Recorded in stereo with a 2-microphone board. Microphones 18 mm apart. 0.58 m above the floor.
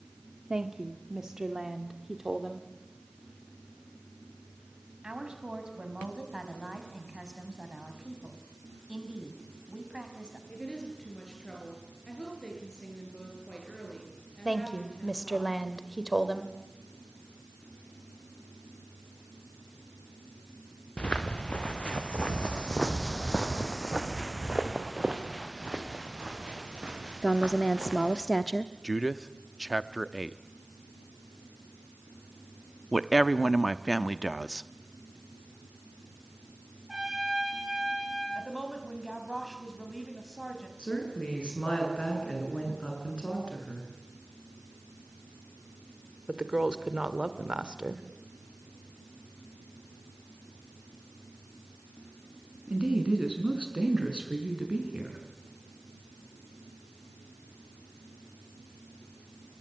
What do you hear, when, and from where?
0.5 s a woman speaking: 45° right (ahead or behind), 1.3 m; by 2.7 s 35° right (ahead or behind), 1.8 m
5.0 s a woman speaking: 40° right (ahead or behind), 5 m
10.5 s a woman speaking: 55° left (ahead or behind), 9.5 m
14.4 s a woman speaking: 10° right (ahead or behind), 2 m
21.0 s footsteps: 70° left (ahead or behind), 3 m; by 28.2 s 45° right (ahead or behind), 6 m
27.2 s a woman speaking: 45° left (ahead or behind), 0.8 m
28.8 s a man speaking: 5° right (ahead or behind), 0.7 m
32.9 s a woman speaking: 5° left (ahead or behind), 0.8 m
36.9 s a trumpet: 35° right (ahead or behind), 8.5 m
38.4 s a woman speaking: 10° left (ahead or behind), 4 m
40.8 s a woman speaking: 55° left (ahead or behind), 9 m
46.3 s a woman speaking: 65° right (ahead or behind), 1.7 m
52.7 s a woman speaking: 70° right (ahead or behind), 5.5 m